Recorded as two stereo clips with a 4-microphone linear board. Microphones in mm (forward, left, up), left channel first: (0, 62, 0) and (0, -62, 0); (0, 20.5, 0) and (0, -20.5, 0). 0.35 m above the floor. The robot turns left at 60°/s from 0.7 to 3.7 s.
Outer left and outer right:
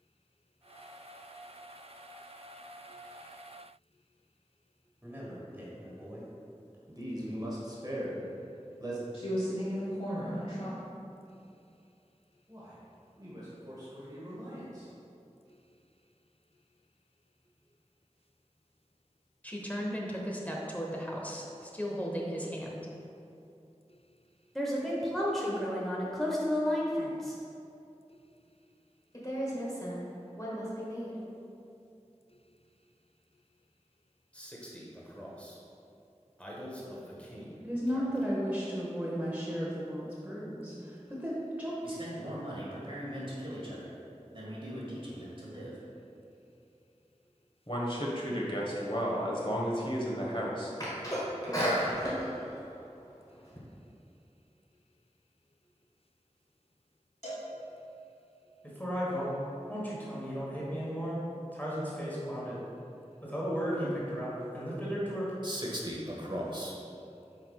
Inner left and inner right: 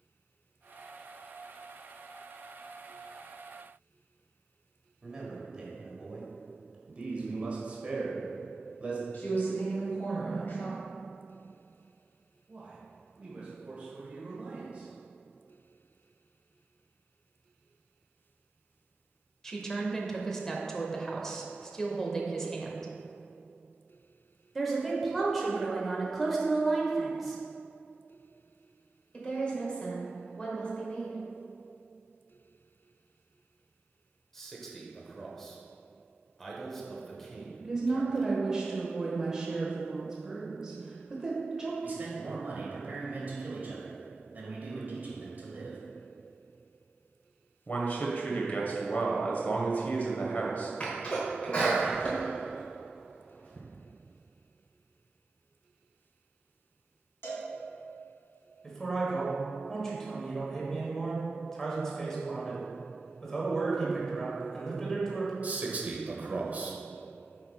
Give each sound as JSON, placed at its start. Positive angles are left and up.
{"t": 5.0, "sound": "a man speaking", "side_deg": -15, "distance_m": 1.5}
{"t": 6.9, "sound": "a man speaking", "side_deg": -35, "distance_m": 1.4}
{"t": 9.1, "sound": "a woman speaking", "side_deg": 50, "distance_m": 1.3}
{"t": 12.5, "sound": "a man speaking", "side_deg": -30, "distance_m": 1.5}
{"t": 19.4, "sound": "a woman speaking", "side_deg": 10, "distance_m": 0.9}
{"t": 24.6, "sound": "a woman speaking", "side_deg": 0, "distance_m": 0.8}
{"t": 29.1, "sound": "a woman speaking", "side_deg": 25, "distance_m": 1.6}
{"t": 34.3, "sound": "a man speaking", "side_deg": 10, "distance_m": 1.2}
{"t": 37.6, "sound": "a woman speaking", "side_deg": -15, "distance_m": 0.9}
{"t": 41.8, "sound": "a man speaking", "side_deg": -45, "distance_m": 1.9}
{"t": 47.7, "sound": "a man speaking", "side_deg": 45, "distance_m": 1.2}
{"t": 50.8, "sound": "a sneeze", "side_deg": 30, "distance_m": 1.4}
{"t": 57.2, "sound": "a cowbell", "side_deg": 70, "distance_m": 1.8}
{"t": 58.6, "sound": "a man speaking", "side_deg": 15, "distance_m": 1.7}
{"t": 65.4, "sound": "a man speaking", "side_deg": -40, "distance_m": 1.0}